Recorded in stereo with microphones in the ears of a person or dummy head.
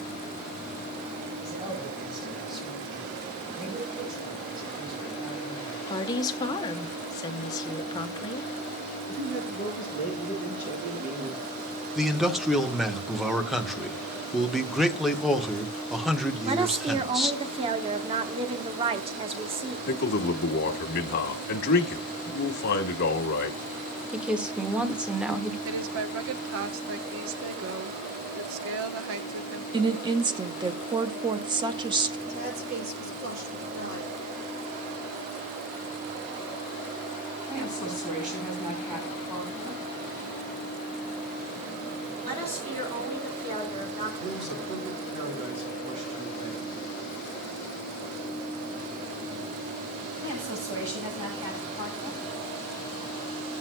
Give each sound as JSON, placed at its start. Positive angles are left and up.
{"t": 1.4, "sound": "a man speaking", "side_deg": -25, "distance_m": 7.5}
{"t": 5.9, "sound": "a woman speaking", "side_deg": 25, "distance_m": 0.9}
{"t": 9.1, "sound": "a man speaking", "side_deg": -65, "distance_m": 7.5}
{"t": 11.9, "sound": "a man speaking", "side_deg": 0, "distance_m": 0.7}
{"t": 16.4, "sound": "a woman speaking", "side_deg": -25, "distance_m": 0.9}
{"t": 19.9, "sound": "a man speaking", "side_deg": 60, "distance_m": 1.2}
{"t": 24.1, "sound": "a woman speaking", "side_deg": -5, "distance_m": 0.8}
{"t": 25.6, "sound": "a woman speaking", "side_deg": -70, "distance_m": 0.9}
{"t": 29.7, "sound": "a woman speaking", "side_deg": -20, "distance_m": 0.7}
{"t": 32.3, "sound": "a woman speaking", "side_deg": -55, "distance_m": 4.5}
{"t": 37.5, "sound": "a woman speaking", "side_deg": -20, "distance_m": 8.0}
{"t": 42.2, "sound": "a woman speaking", "side_deg": -30, "distance_m": 4.5}
{"t": 44.2, "sound": "a man speaking", "side_deg": -80, "distance_m": 5.5}
{"t": 50.2, "sound": "a woman speaking", "side_deg": -70, "distance_m": 6.5}